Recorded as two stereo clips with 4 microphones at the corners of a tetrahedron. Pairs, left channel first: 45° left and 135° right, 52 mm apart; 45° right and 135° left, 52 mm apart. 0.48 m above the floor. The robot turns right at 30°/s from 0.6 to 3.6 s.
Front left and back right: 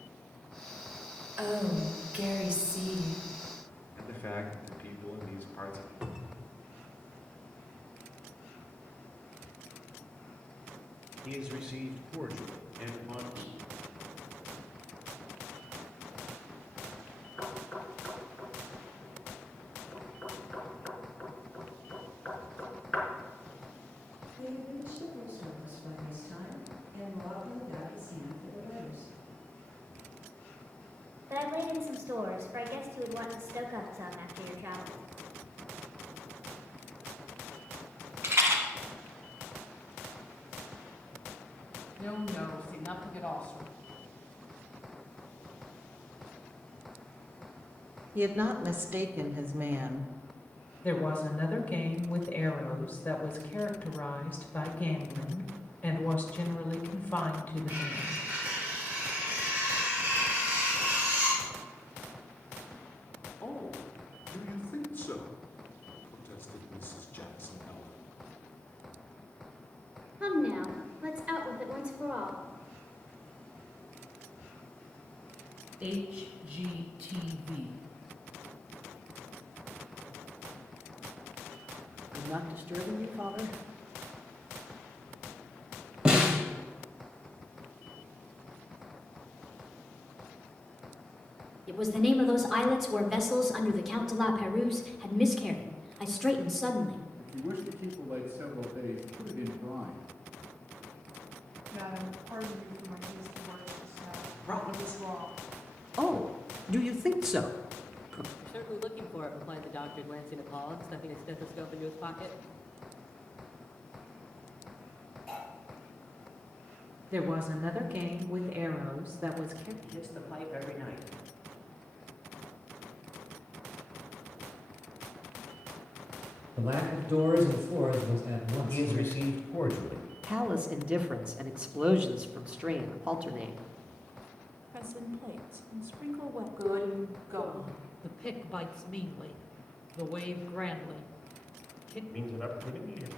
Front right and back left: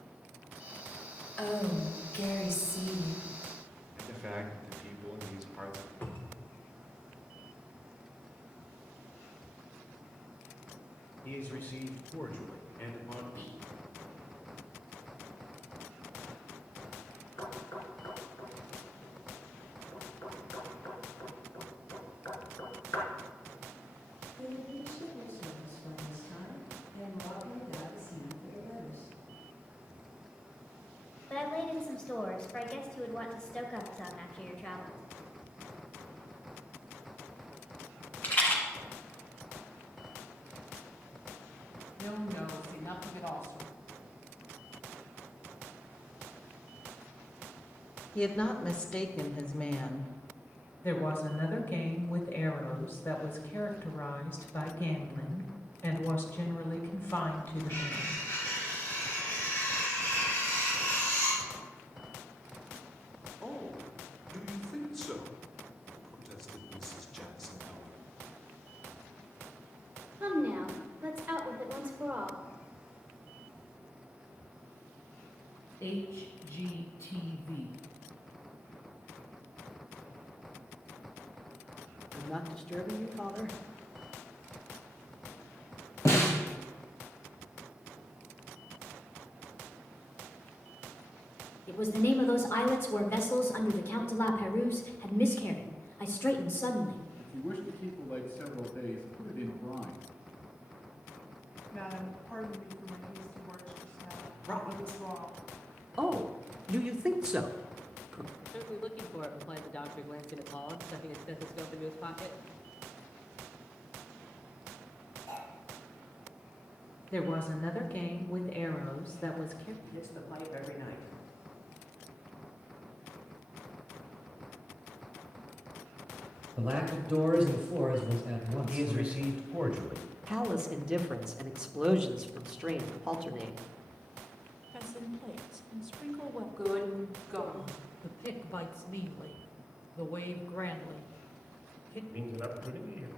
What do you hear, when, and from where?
1.4 s a woman speaking: 105° right, 2 m; by 3.2 s 50° right, 2 m
4.0 s a man speaking: 60° left, 1.4 m
6.0 s a cupboard door: 70° right, 1.0 m
11.2 s a man speaking: 70° right, 1.6 m
13.3 s whispering: 80° right, 3.5 m
17.4 s knocking: 30° right, 4 m
24.4 s a woman speaking: 85° right, 4.5 m
31.3 s a woman speaking: 120° right, 1.8 m
38.2 s a rattle: 105° right, 1.9 m
42.0 s a woman speaking: 20° right, 2.5 m
48.1 s a woman speaking: 110° right, 1.0 m
50.8 s a woman speaking: 5° right, 2 m
57.7 s cutlery clinking: 90° right, 4.5 m
63.4 s a man speaking: 35° left, 1.6 m
70.2 s a woman speaking: straight behind, 1.5 m
75.8 s a woman speaking: 70° right, 3.5 m
82.1 s a man speaking: 120° right, 1.1 m
86.0 s a snare drum: 65° right, 2 m
91.7 s a woman speaking: 45° right, 1.5 m
97.2 s a man speaking: 100° right, 2.5 m
101.7 s a woman speaking: 115° right, 2.5 m
104.3 s a woman speaking: straight ahead, 1.5 m
106.0 s a man speaking: 155° left, 0.7 m
108.4 s a man speaking: 10° left, 0.9 m
115.3 s cutlery clinking: 45° right, 5 m
117.1 s a woman speaking: 95° right, 1.0 m
119.8 s a man speaking: 35° right, 3 m
126.6 s a man speaking: 165° right, 1.8 m
128.7 s a man speaking: 70° left, 1.8 m
130.3 s a man speaking: 170° right, 0.9 m
134.7 s a woman speaking: 150° right, 1.0 m
136.6 s a woman speaking: 135° right, 2.5 m
138.0 s a man speaking: 25° right, 1.0 m
142.1 s a man speaking: 115° left, 1.4 m